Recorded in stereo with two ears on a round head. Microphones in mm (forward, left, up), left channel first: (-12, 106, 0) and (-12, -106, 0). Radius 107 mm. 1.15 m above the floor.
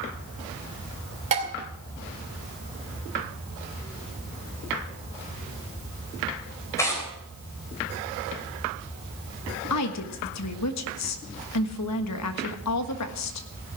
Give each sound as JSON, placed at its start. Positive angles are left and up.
{"t": 1.3, "sound": "dishes clattering", "side_deg": -30, "distance_m": 2.0}
{"t": 6.8, "sound": "tearing paper", "side_deg": 15, "distance_m": 4.0}
{"t": 9.7, "sound": "a woman speaking", "side_deg": 75, "distance_m": 1.5}